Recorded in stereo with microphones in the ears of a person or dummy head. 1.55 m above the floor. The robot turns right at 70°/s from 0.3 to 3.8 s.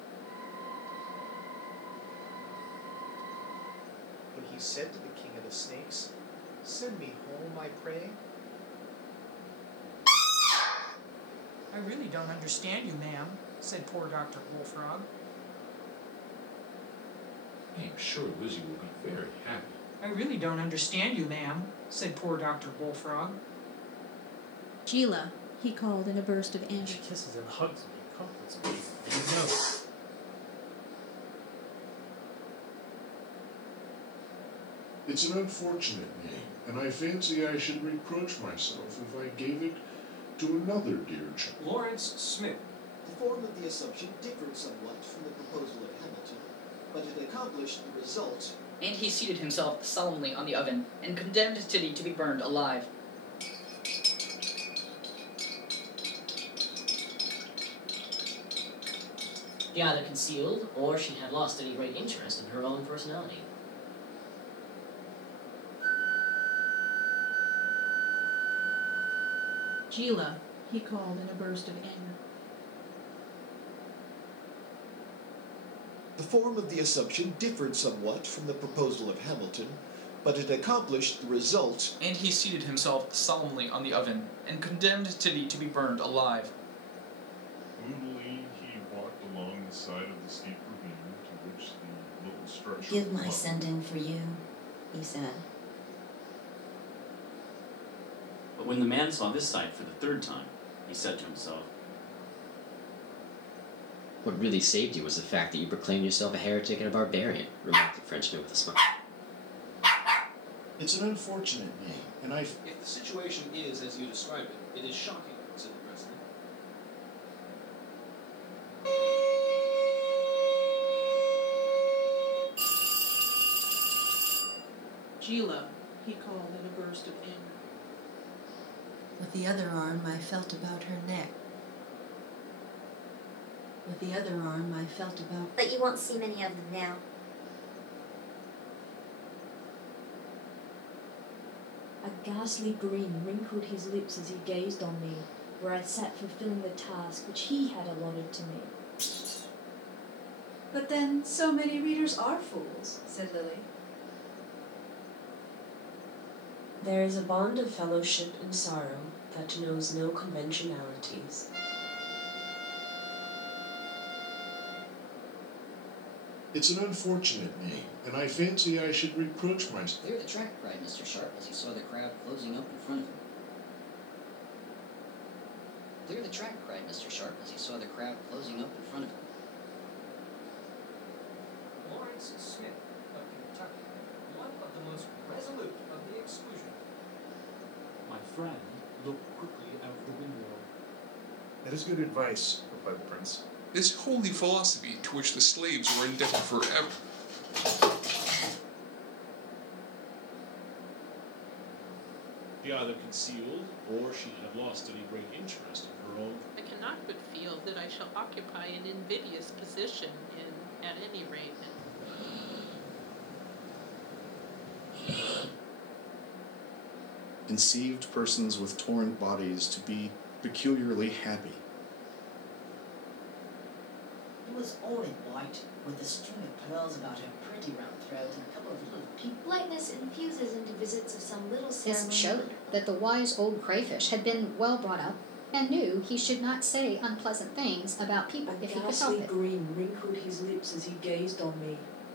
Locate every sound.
4.3 s a man speaking: 5° right (ahead or behind), 1.6 m
10.1 s a scream: 20° left (ahead or behind), 1.9 m
11.7 s a woman speaking: 65° right (ahead or behind), 0.6 m
17.7 s a man speaking: 15° left (ahead or behind), 2.5 m
20.0 s a woman speaking: 5° left (ahead or behind), 1.3 m
24.9 s a woman speaking: 65° left (ahead or behind), 0.5 m
26.8 s a man speaking: 80° right, 0.6 m
28.5 s crushing: 25° left (ahead or behind), 1.6 m
35.1 s a man speaking: 25° left (ahead or behind), 1.3 m
41.6 s a man speaking: 30° left (ahead or behind), 1.7 m
43.0 s a man speaking: 20° left (ahead or behind), 1.1 m
48.8 s a man speaking: 5° left (ahead or behind), 1.5 m
53.4 s cutlery clinking: 10° left (ahead or behind), 1.9 m
59.7 s a man speaking: 25° left (ahead or behind), 2.5 m
65.8 s a flute: 35° left (ahead or behind), 1.1 m
69.9 s a woman speaking: 20° right (ahead or behind), 1.2 m
76.2 s a man speaking: 50° right (ahead or behind), 0.6 m
82.0 s a man speaking: 75° right (ahead or behind), 0.7 m
87.8 s a man speaking: 15° left (ahead or behind), 2.5 m
92.8 s a woman speaking: 10° left (ahead or behind), 1.1 m
98.6 s a man speaking: 20° left (ahead or behind), 1.2 m
104.2 s a man speaking: 40° left (ahead or behind), 0.5 m
107.7 s a dog barking: 30° left (ahead or behind), 2.5 m
110.8 s a man speaking: 25° right (ahead or behind), 0.9 m
112.6 s a man speaking: 20° left (ahead or behind), 1.7 m
118.8 s a violin: 60° left (ahead or behind), 1.2 m
122.6 s a phone ringing: 30° right (ahead or behind), 1.8 m
125.2 s a woman speaking: 15° left (ahead or behind), 1.5 m
129.2 s a woman speaking: 65° right (ahead or behind), 0.7 m
133.9 s a woman speaking: 10° right (ahead or behind), 1.0 m
135.6 s a woman speaking: 10° right (ahead or behind), 0.8 m
142.0 s a woman speaking: centre (ahead or behind), 0.8 m
149.0 s a clunk: 40° left (ahead or behind), 0.9 m
150.7 s a woman speaking: 25° left (ahead or behind), 1.8 m
156.8 s a woman speaking: 30° left (ahead or behind), 2.5 m
161.5 s a trumpet: 25° right (ahead or behind), 1.1 m
166.5 s a man speaking: 20° right (ahead or behind), 1.0 m
170.0 s a man speaking: 30° left (ahead or behind), 0.8 m
176.1 s a man speaking: centre (ahead or behind), 0.9 m
181.8 s a man speaking: 25° left (ahead or behind), 2.5 m
188.1 s a man speaking: 20° right (ahead or behind), 1.1 m
191.6 s a man speaking: 40° right (ahead or behind), 0.7 m
193.7 s a man speaking: 70° right (ahead or behind), 0.6 m
195.9 s a rattle: 5° left (ahead or behind), 2.5 m
202.6 s a man speaking: 50° right (ahead or behind), 0.7 m
206.6 s a woman speaking: 70° right (ahead or behind), 0.5 m
211.8 s breathing: 40° right (ahead or behind), 0.7 m
217.5 s a man speaking: 45° left (ahead or behind), 0.6 m
224.5 s a man speaking: 10° left (ahead or behind), 1.9 m
229.4 s a woman speaking: 15° left (ahead or behind), 2.5 m
231.8 s a woman speaking: 25° right (ahead or behind), 0.7 m
238.5 s a woman speaking: 20° left (ahead or behind), 2 m